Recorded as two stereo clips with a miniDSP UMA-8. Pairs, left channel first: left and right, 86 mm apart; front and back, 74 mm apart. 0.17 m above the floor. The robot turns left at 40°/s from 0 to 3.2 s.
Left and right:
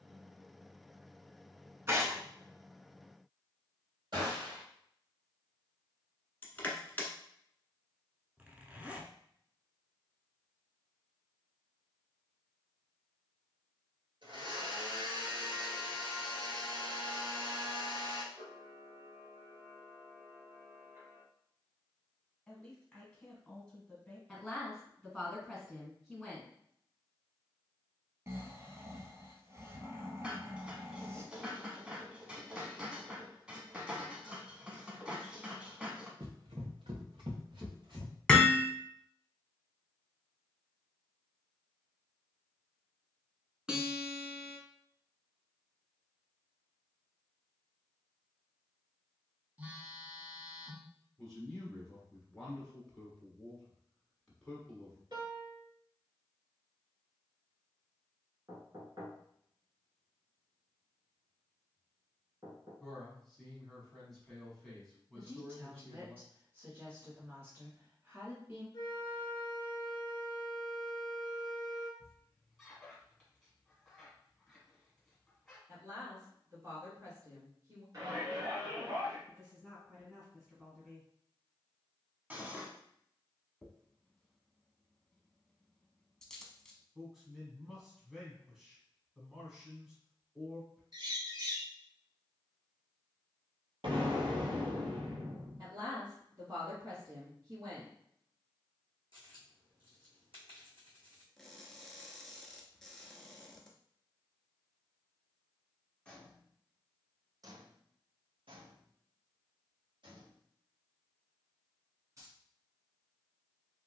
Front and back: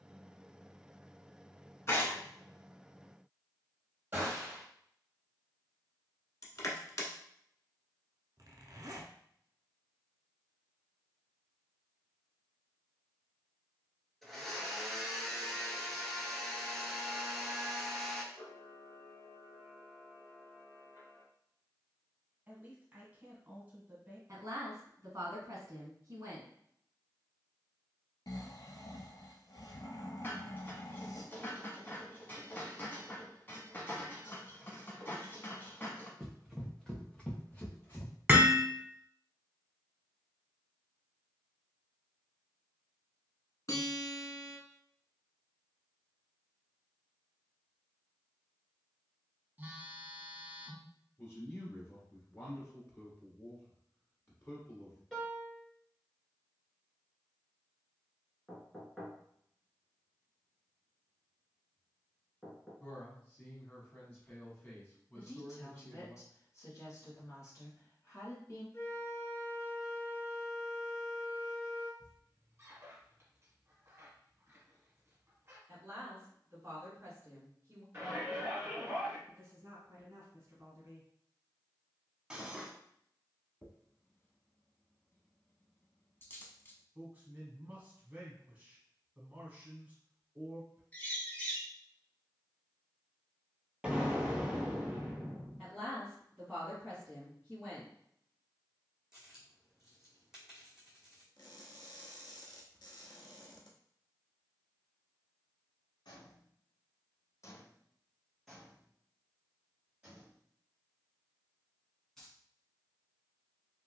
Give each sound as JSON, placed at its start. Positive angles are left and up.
{"t": 1.9, "sound": "tearing paper", "azimuth_deg": -40, "distance_m": 0.7}
{"t": 4.1, "sound": "a gunshot", "azimuth_deg": -115, "distance_m": 1.7}
{"t": 6.4, "sound": "crushing", "azimuth_deg": 25, "distance_m": 0.8}
{"t": 8.4, "sound": "a zipper", "azimuth_deg": -160, "distance_m": 0.6}
{"t": 14.2, "sound": "a blender", "azimuth_deg": -90, "distance_m": 0.9}
{"t": 18.3, "sound": "a camera shutter", "azimuth_deg": -30, "distance_m": 1.9}
{"t": 22.5, "sound": "a woman speaking", "azimuth_deg": 160, "distance_m": 1.2}
{"t": 24.3, "sound": "a woman speaking", "azimuth_deg": -175, "distance_m": 1.6}
{"t": 28.3, "sound": "snoring", "azimuth_deg": -35, "distance_m": 0.6}
{"t": 30.2, "sound": "dishes clattering", "azimuth_deg": -25, "distance_m": 0.8}
{"t": 36.2, "sound": "running footsteps", "azimuth_deg": -110, "distance_m": 1.1}
{"t": 38.3, "sound": "hammering", "azimuth_deg": 155, "distance_m": 0.7}
{"t": 43.7, "sound": "a guitar", "azimuth_deg": -10, "distance_m": 0.8}
{"t": 49.6, "sound": "a phone buzzing", "azimuth_deg": -140, "distance_m": 0.7}
{"t": 51.2, "sound": "a man speaking", "azimuth_deg": 10, "distance_m": 1.1}
{"t": 55.1, "sound": "a piano", "azimuth_deg": -90, "distance_m": 1.3}
{"t": 58.5, "sound": "knocking", "azimuth_deg": -85, "distance_m": 1.4}
{"t": 62.8, "sound": "a man speaking", "azimuth_deg": 5, "distance_m": 1.1}
{"t": 65.2, "sound": "a woman speaking", "azimuth_deg": -30, "distance_m": 1.8}
{"t": 68.7, "sound": "a flute", "azimuth_deg": 55, "distance_m": 0.8}
{"t": 72.0, "sound": "a squeak", "azimuth_deg": 175, "distance_m": 1.2}
{"t": 75.7, "sound": "a woman speaking", "azimuth_deg": -130, "distance_m": 1.9}
{"t": 77.9, "sound": "a shout", "azimuth_deg": -130, "distance_m": 1.9}
{"t": 79.3, "sound": "a woman speaking", "azimuth_deg": -165, "distance_m": 1.4}
{"t": 82.3, "sound": "cutlery clinking", "azimuth_deg": -120, "distance_m": 0.8}
{"t": 83.6, "sound": "a dropped coin", "azimuth_deg": 15, "distance_m": 0.6}
{"t": 87.0, "sound": "a man speaking", "azimuth_deg": -165, "distance_m": 1.2}
{"t": 90.9, "sound": "a bird", "azimuth_deg": -70, "distance_m": 0.8}
{"t": 93.8, "sound": "an explosion", "azimuth_deg": -105, "distance_m": 0.9}
{"t": 95.6, "sound": "a woman speaking", "azimuth_deg": -90, "distance_m": 1.8}
{"t": 99.1, "sound": "a dropped coin", "azimuth_deg": -95, "distance_m": 1.9}
{"t": 101.4, "sound": "crushing", "azimuth_deg": 5, "distance_m": 0.7}
{"t": 106.0, "sound": "footsteps", "azimuth_deg": 15, "distance_m": 0.9}
{"t": 112.2, "sound": "keys jangling", "azimuth_deg": -80, "distance_m": 1.2}